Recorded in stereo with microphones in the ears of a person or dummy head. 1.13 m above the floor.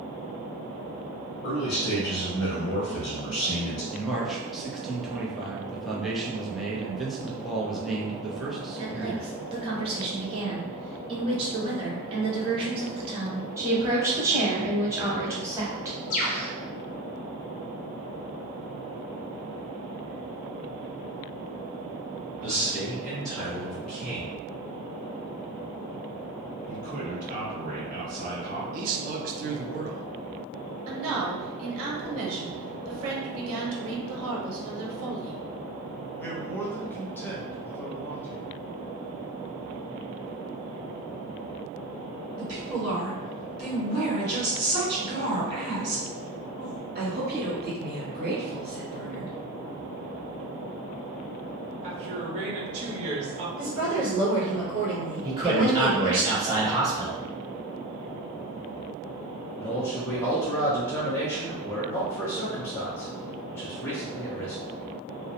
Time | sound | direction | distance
1.4 | a man speaking | 50° left (ahead or behind) | 0.5 m
3.9 | a man speaking | centre (ahead or behind) | 0.5 m
8.8 | a woman speaking | 30° right (ahead or behind) | 1.1 m
13.6 | a woman speaking | 15° right (ahead or behind) | 0.7 m
16.1 | a bird | 45° left (ahead or behind) | 0.6 m
22.4 | a man speaking | 5° left (ahead or behind) | 0.9 m
26.7 | a man speaking | 45° right (ahead or behind) | 1.8 m
28.7 | a man speaking | 45° right (ahead or behind) | 0.5 m
30.9 | a woman speaking | 75° right (ahead or behind) | 0.9 m
36.2 | a man speaking | 10° left (ahead or behind) | 0.9 m
42.4 | a woman speaking | 50° right (ahead or behind) | 1.7 m
47.0 | a woman speaking | 50° right (ahead or behind) | 1.3 m
51.8 | a woman speaking | 40° right (ahead or behind) | 1.2 m
53.6 | a woman speaking | 65° right (ahead or behind) | 0.9 m
55.2 | a man speaking | 20° right (ahead or behind) | 1.5 m
59.6 | a man speaking | 15° left (ahead or behind) | 0.5 m